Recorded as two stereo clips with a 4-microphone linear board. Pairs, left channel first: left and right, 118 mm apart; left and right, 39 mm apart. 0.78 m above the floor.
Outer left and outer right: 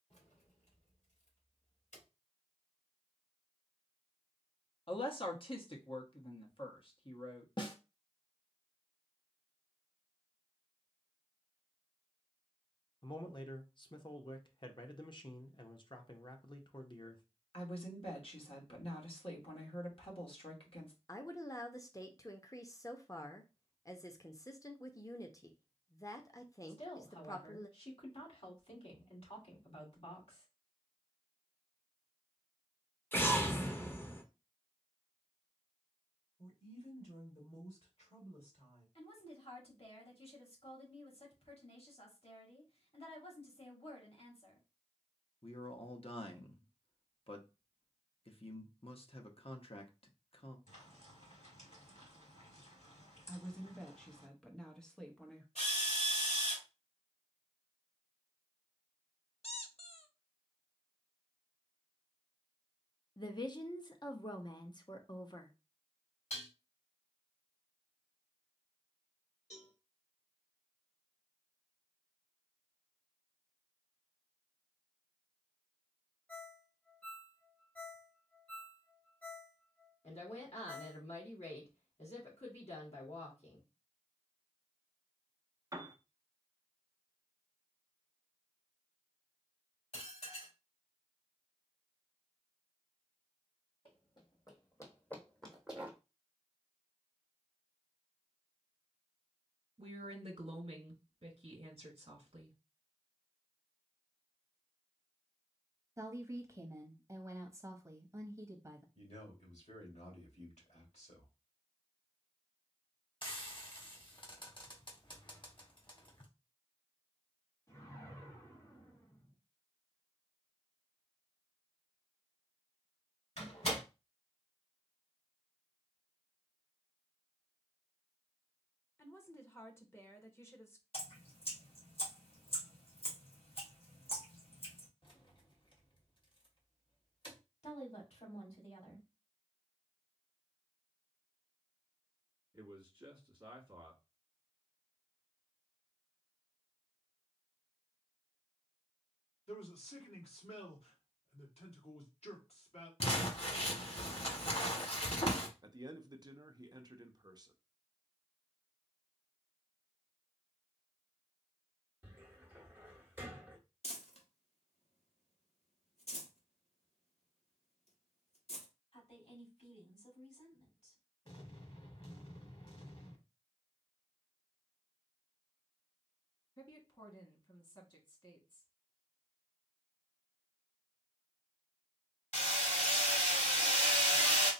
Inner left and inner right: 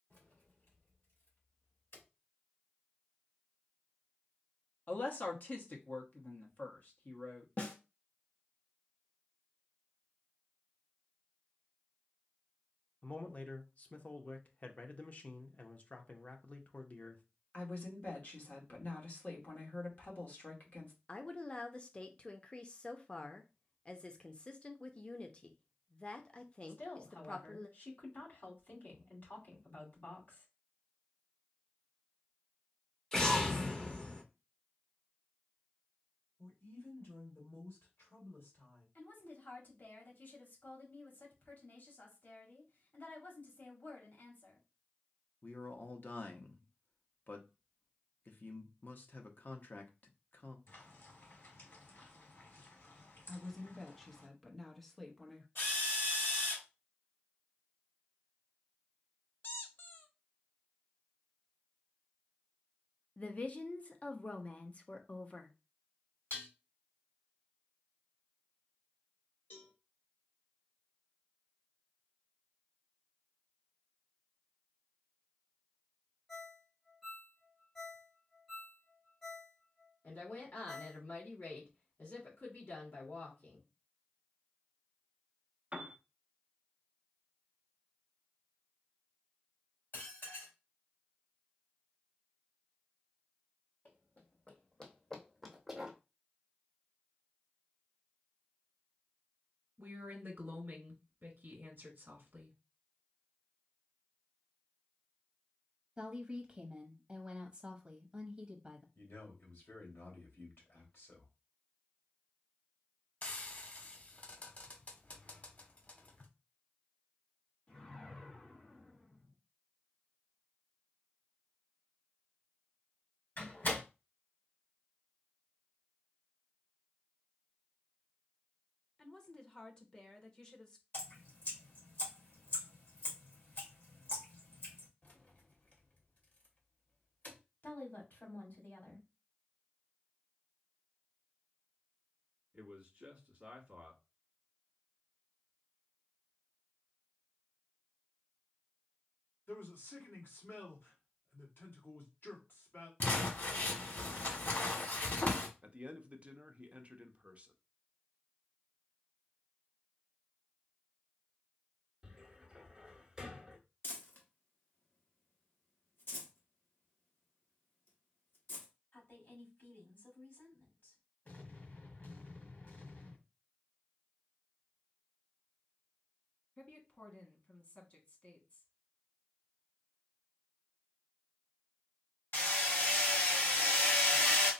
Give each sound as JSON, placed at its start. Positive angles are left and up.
{"t": 0.1, "sound": "keys jangling", "side_deg": 75, "distance_m": 1.7}
{"t": 4.9, "sound": "a woman speaking", "side_deg": 50, "distance_m": 0.9}
{"t": 7.6, "sound": "a snare drum", "side_deg": 40, "distance_m": 0.9}
{"t": 13.0, "sound": "a man speaking", "side_deg": 40, "distance_m": 0.7}
{"t": 17.5, "sound": "a woman speaking", "side_deg": 50, "distance_m": 1.3}
{"t": 21.1, "sound": "a woman speaking", "side_deg": 30, "distance_m": 0.5}
{"t": 26.7, "sound": "a woman speaking", "side_deg": 60, "distance_m": 2.5}
{"t": 33.1, "sound": "an explosion", "side_deg": 20, "distance_m": 0.8}
{"t": 36.4, "sound": "a woman speaking", "side_deg": 80, "distance_m": 2.5}
{"t": 39.0, "sound": "a woman speaking", "side_deg": 60, "distance_m": 1.4}
{"t": 45.4, "sound": "a man speaking", "side_deg": 55, "distance_m": 0.7}
{"t": 50.7, "sound": "frying", "side_deg": 80, "distance_m": 2.5}
{"t": 53.3, "sound": "a woman speaking", "side_deg": 5, "distance_m": 0.7}
{"t": 55.5, "sound": "a drill", "side_deg": 75, "distance_m": 1.8}
{"t": 59.4, "sound": "a squeak", "side_deg": 60, "distance_m": 0.6}
{"t": 63.2, "sound": "a woman speaking", "side_deg": 40, "distance_m": 0.7}
{"t": 66.3, "sound": "dishes clattering", "side_deg": 85, "distance_m": 3.0}
{"t": 69.5, "sound": "a cowbell", "side_deg": 80, "distance_m": 2.5}
{"t": 76.3, "sound": "a ringtone", "side_deg": 10, "distance_m": 0.8}
{"t": 80.0, "sound": "a woman speaking", "side_deg": 65, "distance_m": 1.8}
{"t": 85.7, "sound": "a piano", "side_deg": -30, "distance_m": 0.6}
{"t": 89.9, "sound": "dishes clattering", "side_deg": 70, "distance_m": 2.5}
{"t": 93.8, "sound": "running footsteps", "side_deg": 50, "distance_m": 1.6}
{"t": 99.8, "sound": "a woman speaking", "side_deg": -50, "distance_m": 1.1}
{"t": 106.0, "sound": "a woman speaking", "side_deg": -25, "distance_m": 0.6}
{"t": 109.0, "sound": "a man speaking", "side_deg": 75, "distance_m": 2.0}
{"t": 113.2, "sound": "frying", "side_deg": 45, "distance_m": 0.9}
{"t": 117.7, "sound": "a whoosh", "side_deg": 30, "distance_m": 1.2}
{"t": 123.4, "sound": "a door slam", "side_deg": 65, "distance_m": 1.7}
{"t": 129.0, "sound": "a woman speaking", "side_deg": 20, "distance_m": 0.8}
{"t": 130.9, "sound": "dripping", "side_deg": 55, "distance_m": 1.7}
{"t": 135.0, "sound": "keys jangling", "side_deg": 45, "distance_m": 1.1}
{"t": 137.6, "sound": "a woman speaking", "side_deg": 65, "distance_m": 1.8}
{"t": 142.5, "sound": "a man speaking", "side_deg": -35, "distance_m": 1.2}
{"t": 149.5, "sound": "a man speaking", "side_deg": 65, "distance_m": 1.6}
{"t": 153.0, "sound": "crumpling", "side_deg": 60, "distance_m": 1.1}
{"t": 155.6, "sound": "a man speaking", "side_deg": -35, "distance_m": 0.6}
{"t": 162.0, "sound": "a cupboard door", "side_deg": -15, "distance_m": 1.0}
{"t": 163.8, "sound": "crumpling", "side_deg": 65, "distance_m": 1.2}
{"t": 168.9, "sound": "a woman speaking", "side_deg": 65, "distance_m": 2.0}
{"t": 171.2, "sound": "an explosion", "side_deg": 60, "distance_m": 1.6}
{"t": 176.6, "sound": "a woman speaking", "side_deg": 40, "distance_m": 1.5}
{"t": 182.3, "sound": "hammering", "side_deg": 75, "distance_m": 1.9}